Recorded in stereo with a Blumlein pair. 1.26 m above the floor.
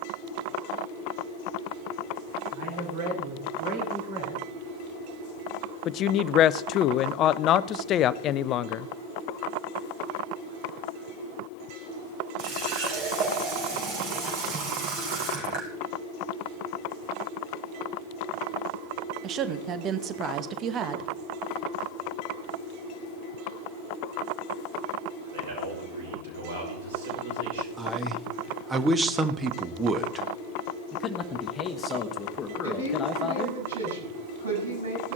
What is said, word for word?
I have read with great regret. But you need rest too, and ought not to stay up any longer. I shouldn't have been surprised if you had. They had all agreed to go out into civilization. I, I wish some people would. You couldn't let them behave so to a poor girl, could I, Father?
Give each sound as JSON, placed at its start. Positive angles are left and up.
{"t": 2.5, "sound": "a man speaking", "azimuth_deg": -50, "distance_m": 4.5}
{"t": 5.8, "sound": "a woman speaking", "azimuth_deg": 35, "distance_m": 0.5}
{"t": 12.4, "sound": "a running tap", "azimuth_deg": -40, "distance_m": 4.5}
{"t": 19.2, "sound": "a woman speaking", "azimuth_deg": -30, "distance_m": 1.1}
{"t": 25.3, "sound": "a man speaking", "azimuth_deg": -60, "distance_m": 6.0}
{"t": 27.8, "sound": "a man speaking", "azimuth_deg": -15, "distance_m": 1.4}
{"t": 30.9, "sound": "a man speaking", "azimuth_deg": 20, "distance_m": 1.3}
{"t": 32.6, "sound": "a woman speaking", "azimuth_deg": -70, "distance_m": 8.5}